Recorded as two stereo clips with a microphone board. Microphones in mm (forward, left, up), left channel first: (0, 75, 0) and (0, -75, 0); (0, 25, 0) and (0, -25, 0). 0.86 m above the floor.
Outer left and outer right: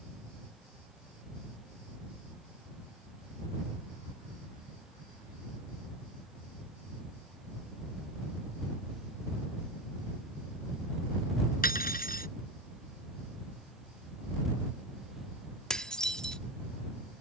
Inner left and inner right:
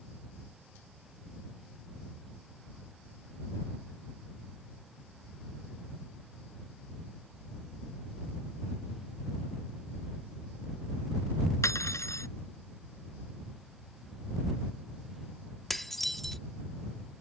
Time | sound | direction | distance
11.6 | cutlery clinking | 75° left (ahead or behind) | ?
15.7 | dishes clattering | 5° left (ahead or behind) | ?